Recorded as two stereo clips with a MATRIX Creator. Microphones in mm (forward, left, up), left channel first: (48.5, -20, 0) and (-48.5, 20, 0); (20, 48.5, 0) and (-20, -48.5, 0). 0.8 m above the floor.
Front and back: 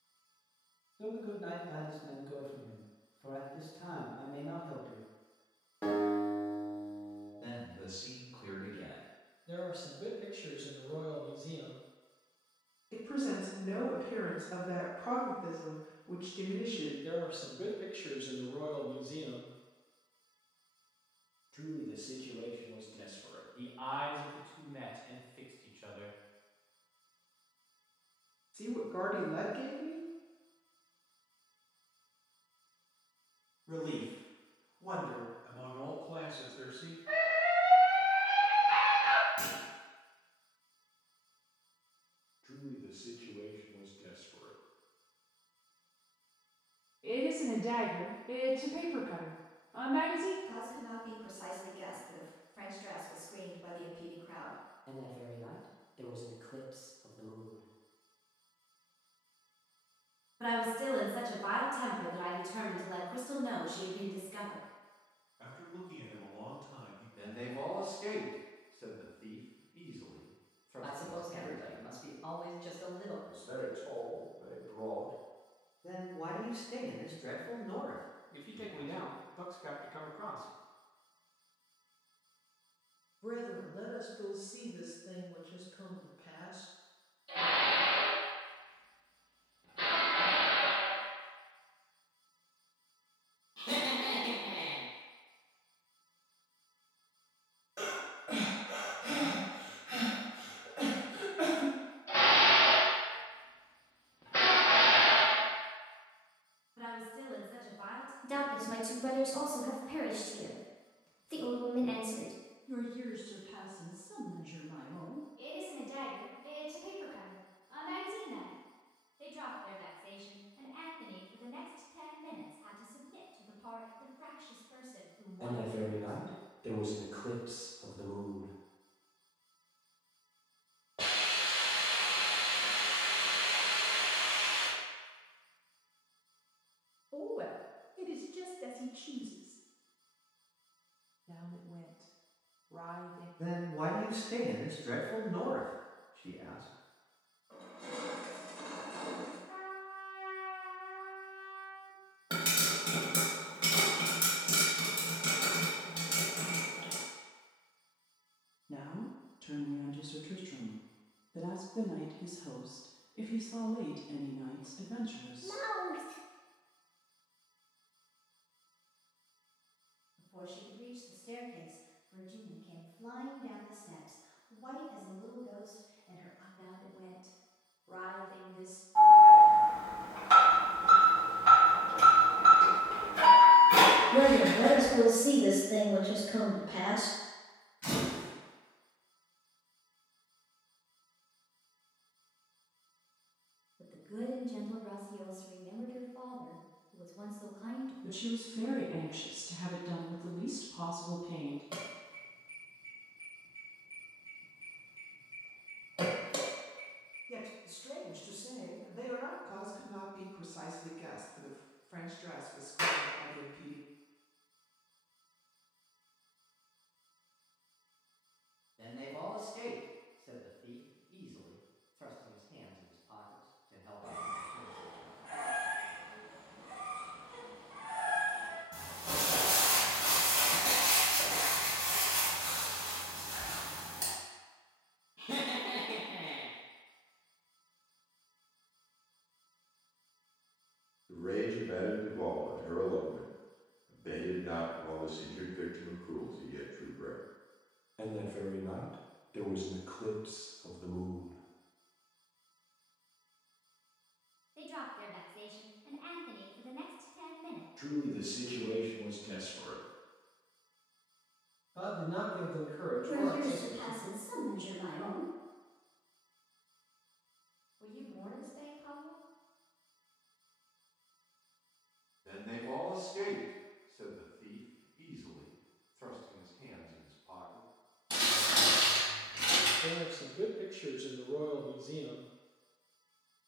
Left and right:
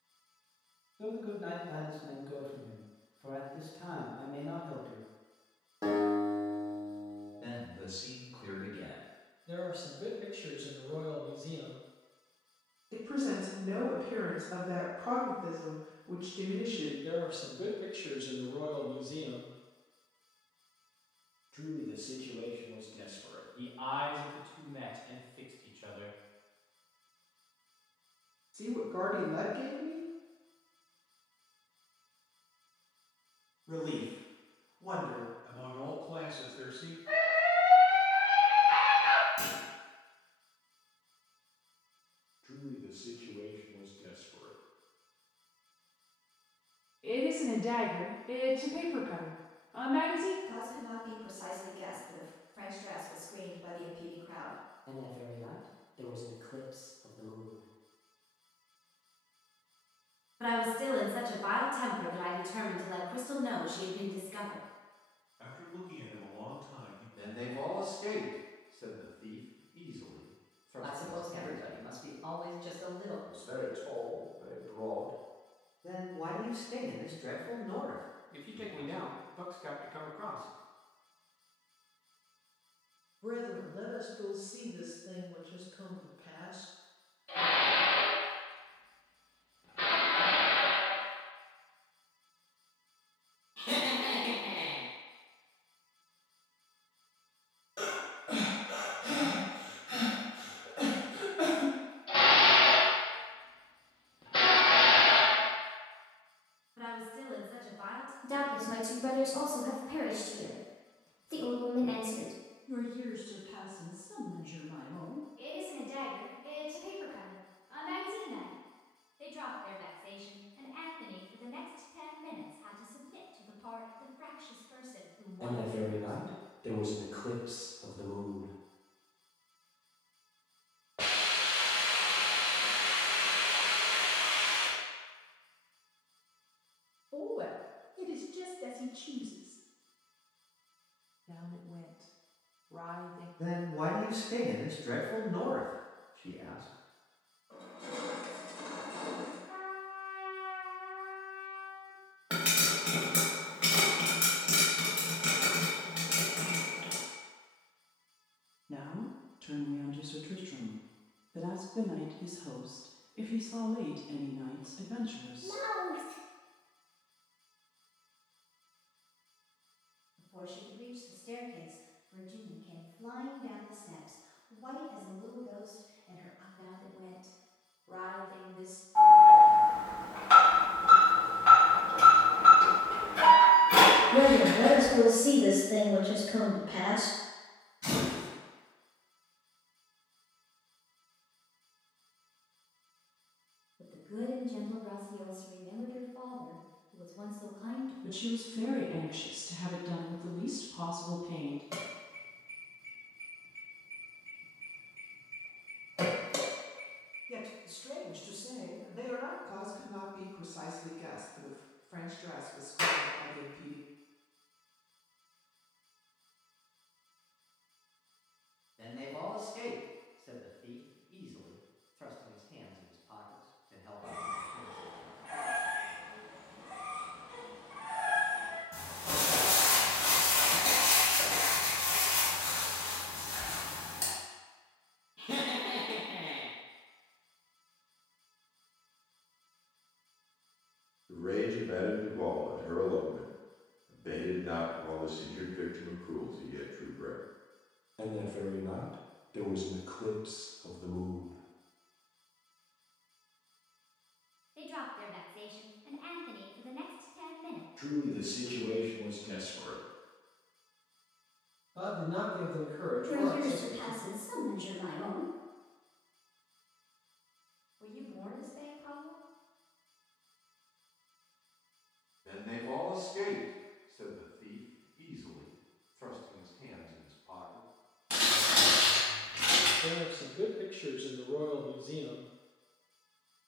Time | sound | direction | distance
1.0 | a man speaking | 5° right | 0.9 m
5.8 | a guitar | 90° right | 0.7 m
7.4 | a man speaking | 10° left | 0.9 m
9.5 | a man speaking | straight behind | 1.3 m
12.9 | a woman speaking | 85° right | 0.6 m
17.0 | a man speaking | 50° left | 0.6 m
21.5 | a man speaking | 5° left | 1.2 m
23.6 | a man speaking | 130° right | 0.8 m
28.5 | a woman speaking | 95° right | 0.7 m
33.7 | a man speaking | 90° left | 1.3 m
35.4 | a man speaking | 100° left | 1.3 m
37.1 | a scream | 115° left | 1.0 m
39.4 | a clunk | 120° left | 1.1 m
42.4 | a man speaking | 25° left | 0.6 m
47.0 | a woman speaking | 145° left | 0.6 m
50.4 | a woman speaking | 115° right | 1.2 m
54.9 | a man speaking | 60° left | 0.8 m
60.4 | a woman speaking | 175° right | 1.1 m
65.4 | a man speaking | 170° left | 1.4 m
67.2 | a man speaking | 45° left | 0.8 m
70.8 | a man speaking | 100° right | 1.1 m
73.2 | a man speaking | 155° left | 1.0 m
75.8 | a man speaking | 20° left | 0.7 m
78.3 | a man speaking | 45° right | 0.7 m
83.2 | a woman speaking | 70° right | 0.8 m
87.3 | dishes clattering | 135° left | 0.9 m
93.6 | laughter | 5° left | 0.9 m
97.8 | breathing | 100° left | 1.2 m
102.1 | dishes clattering | 40° left | 0.5 m
106.8 | a woman speaking | straight behind | 1.5 m
108.2 | a woman speaking | 60° left | 0.7 m
112.7 | a woman speaking | 85° left | 0.6 m
115.4 | a woman speaking | 130° left | 1.3 m
119.2 | a woman speaking | 155° left | 1.3 m
125.4 | a man speaking | 110° left | 1.2 m
131.0 | a hiss | 175° left | 1.1 m
137.1 | a woman speaking | 135° right | 0.6 m
141.3 | a woman speaking | 140° left | 0.9 m
143.4 | a man speaking | 110° left | 0.8 m
147.5 | crushing | 55° left | 0.8 m
149.5 | a trumpet | 5° left | 1.2 m
152.3 | a pop | 170° left | 0.8 m
158.7 | a woman speaking | 40° right | 0.8 m
165.4 | a child speaking | 105° right | 0.5 m
170.2 | a woman speaking | 15° left | 1.2 m
176.6 | a woman speaking | 30° left | 0.9 m
178.9 | an alarm | straight behind | 1.7 m
184.1 | a woman speaking | 165° right | 1.2 m
187.8 | a camera shutter | 95° right | 1.4 m
193.8 | a woman speaking | 70° left | 0.9 m
198.0 | a woman speaking | 100° left | 1.6 m
201.7 | an alarm | 170° right | 0.5 m
207.3 | a man speaking | 35° right | 0.9 m
209.4 | a woman speaking | 60° left | 0.8 m
212.8 | a clap | 100° left | 1.4 m
218.8 | a man speaking | 165° left | 0.9 m
224.0 | a squeak | 170° left | 1.3 m
228.7 | crumpling | 115° left | 0.9 m
235.2 | laughter | straight behind | 0.8 m
241.1 | a man speaking | 25° left | 0.7 m
248.0 | a man speaking | 45° left | 0.6 m
254.6 | a woman speaking | 175° right | 0.6 m
257.8 | a man speaking | 120° left | 1.4 m
261.8 | a man speaking | 100° right | 1.1 m
263.1 | a woman speaking | 115° left | 1.1 m
267.8 | a woman speaking | 10° left | 1.0 m
272.2 | a man speaking | 110° left | 1.2 m
278.1 | crumpling | 175° left | 1.6 m
279.8 | a man speaking | 130° left | 0.7 m